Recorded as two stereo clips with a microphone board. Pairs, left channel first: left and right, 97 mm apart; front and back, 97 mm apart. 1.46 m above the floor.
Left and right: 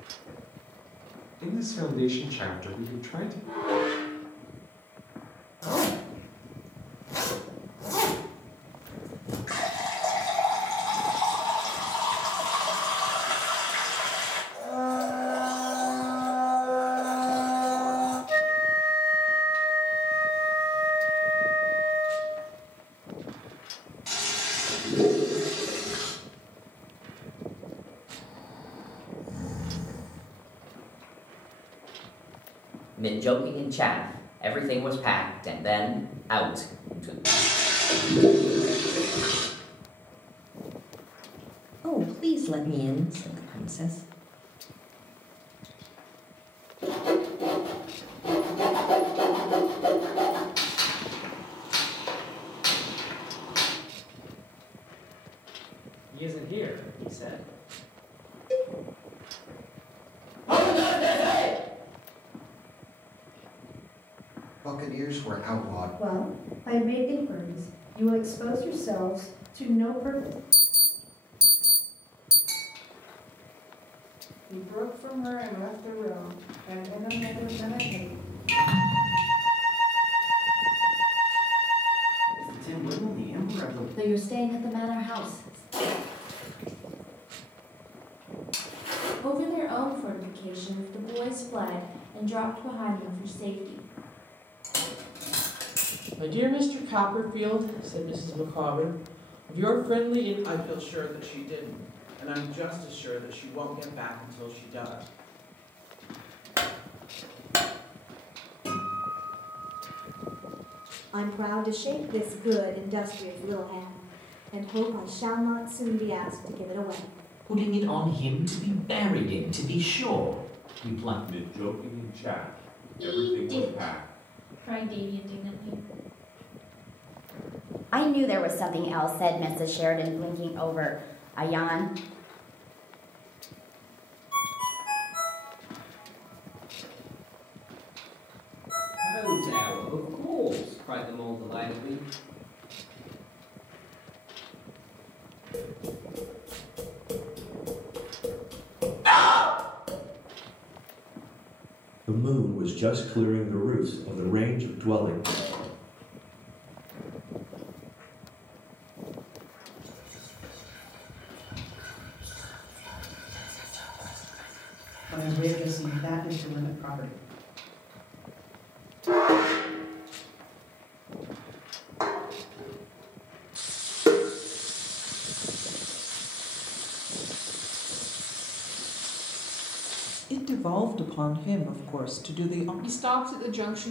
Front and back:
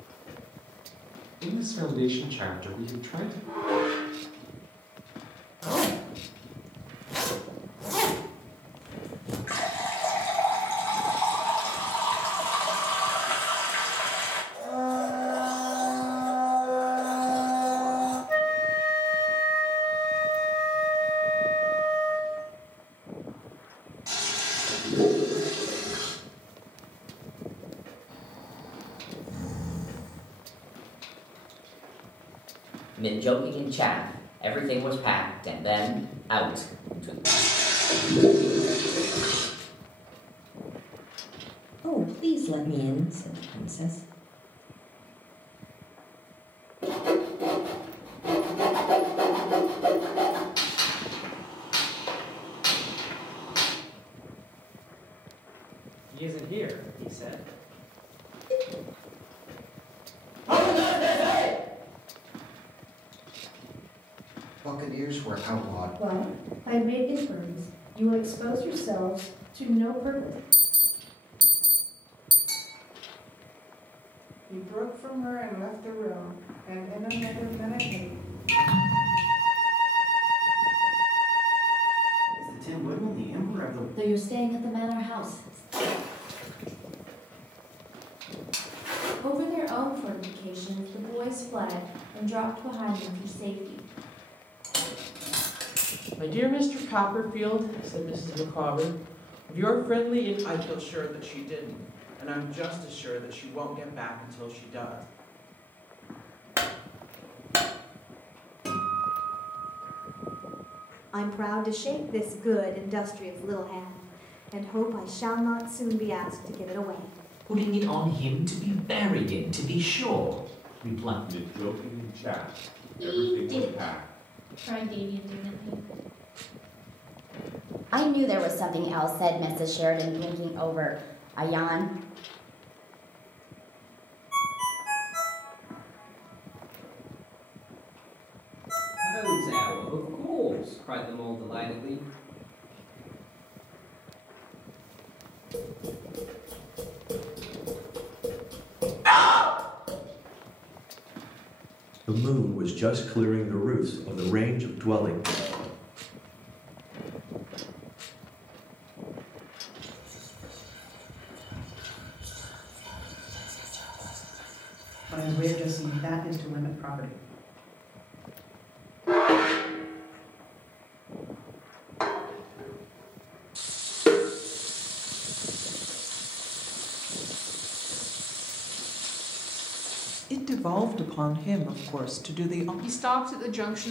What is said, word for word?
In this foundation chapter, we have tried to... Mid joking and chaff, everything was packed, and then out to Oh, please let me in, said the princess. He isn't here, he said. Buccaneers were outlawed. Well, I made inquiries. You will expose yourselves to no purpose. He broke from her and left the room, and in another minute. Is the Tin Woodman the Emperor of the... So you're staying at the manor house. Over their own fortifications, the boys fled and dropped behind them for safety. My dear Mister Copperfield, said Missus Micawber, of your friendly and I feel sure that she didn't, and I'm just as sure that she won't get back until she does. I'm proud to shake this good, industrious little hand, and hope I shall not soon be asked to give it away. Putting it on him to be buried in, to be sure. replied Mid joking and chaff. Everything was packed. Cried Davy indignantly. I knew there was something else, said Missus Sheridan, blinking over a yawn. Hotel, of course, cried the mole delightedly. The moon was just clearing the roofs of the range of dwellings. On his way of just seeing that into limit property. It devolved upon him, of course, to do the... He stopped at the junction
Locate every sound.
1.4 s a man speaking: 145° left, 1.0 m
3.5 s dishes clattering: 105° left, 2 m
5.6 s a zipper: 90° left, 0.7 m
9.5 s a running tap: 65° left, 0.9 m
14.5 s a blender: 170° left, 2 m
18.3 s a flute: 85° right, 1.1 m
24.1 s a toilet flushing: straight behind, 1.5 m
28.1 s snoring: 20° left, 1.1 m
33.0 s a man speaking: 30° left, 1.0 m
37.2 s a toilet flushing: 30° left, 1.2 m
41.8 s a woman speaking: 5° left, 0.7 m
46.8 s sawing: 110° left, 1.2 m
50.6 s a gunshot: 45° left, 1.0 m
56.1 s a man speaking: 140° left, 1.2 m
58.5 s a cowbell: 5° right, 0.6 m
60.5 s a shout: 125° left, 2.0 m
64.6 s a man speaking: 155° left, 1.7 m
66.0 s a woman speaking: 155° left, 1.5 m
70.5 s an alarm: 140° left, 1.5 m
72.5 s a bell: straight behind, 2.0 m
74.5 s a woman speaking: 115° left, 1.7 m
77.1 s dripping: 145° right, 1.3 m
78.5 s a flute: 125° left, 2 m
82.4 s a man speaking: 120° left, 1.7 m
84.0 s a woman speaking: 165° left, 1.7 m
85.7 s a splash: 100° left, 1.2 m
89.2 s a woman speaking: 125° left, 2 m
94.6 s a dropped coin: 80° left, 0.9 m
96.2 s a woman speaking: 75° right, 0.7 m
100.4 s a woman speaking: 95° left, 1.0 m
106.6 s a clunk: 135° right, 0.7 m
108.7 s a guitar: 90° left, 1.1 m
111.1 s a woman speaking: 80° right, 0.6 m
117.5 s a man speaking: 95° left, 1.5 m
121.2 s a man speaking: 125° left, 1.9 m
123.0 s a woman speaking: 125° left, 2 m
127.9 s a woman speaking: 150° left, 0.5 m
134.3 s a ringtone: 90° left, 0.8 m
139.0 s a man speaking: 95° left, 1.0 m
145.5 s tapping: 175° right, 0.9 m
149.1 s a scream: 120° left, 1.4 m
152.1 s a man speaking: 90° right, 0.8 m
155.2 s a gunshot: 100° left, 0.5 m
159.8 s whispering: 165° right, 0.7 m
165.1 s a man speaking: 100° left, 1.3 m
169.1 s dishes clattering: 75° right, 0.5 m
173.6 s frying: 165° right, 0.8 m
180.3 s a woman speaking: 90° left, 0.5 m
182.8 s a woman speaking: 95° right, 0.5 m